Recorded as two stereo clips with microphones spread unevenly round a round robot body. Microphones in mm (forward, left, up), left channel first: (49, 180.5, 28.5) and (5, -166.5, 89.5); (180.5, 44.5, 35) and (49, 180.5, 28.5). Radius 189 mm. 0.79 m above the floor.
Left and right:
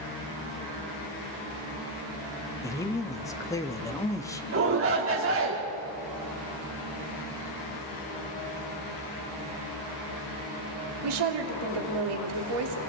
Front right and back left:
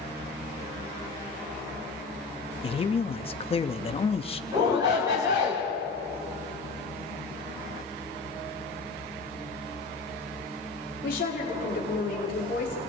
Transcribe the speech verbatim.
Yet he realized clearly that only she We showed her the room when we waited for the voice.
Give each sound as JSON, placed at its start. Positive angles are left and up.
{"t": 2.6, "sound": "a man speaking", "azimuth_deg": 10, "distance_m": 1.2}
{"t": 4.5, "sound": "a shout", "azimuth_deg": -150, "distance_m": 2.5}
{"t": 11.0, "sound": "a woman speaking", "azimuth_deg": -100, "distance_m": 2.5}